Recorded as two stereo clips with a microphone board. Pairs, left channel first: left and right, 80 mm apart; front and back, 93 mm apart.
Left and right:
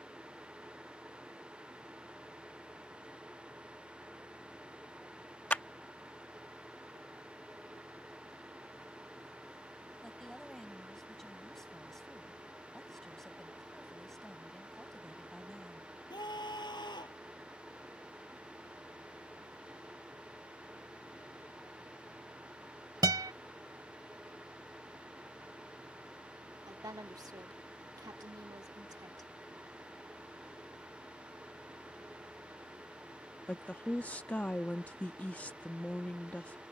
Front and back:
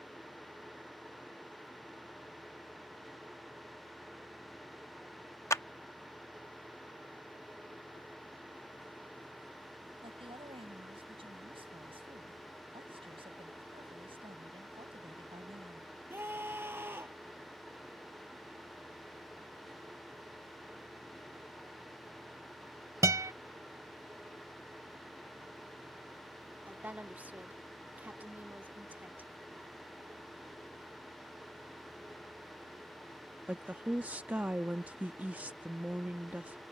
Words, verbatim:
Like the other animals which are useful as food, oysters have been carefully studied and cultivated by man. That understood. Captain Nemo's intent. Like the whole sky went to the east the morning dusk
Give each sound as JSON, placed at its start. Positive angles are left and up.
{"t": 5.5, "sound": "a clap", "azimuth_deg": 30}
{"t": 10.0, "sound": "a woman speaking", "azimuth_deg": 175}
{"t": 16.1, "sound": "a scream", "azimuth_deg": 115}
{"t": 23.0, "sound": "a guitar", "azimuth_deg": -125}
{"t": 26.7, "sound": "a woman speaking", "azimuth_deg": -110}
{"t": 33.5, "sound": "a woman speaking", "azimuth_deg": 130}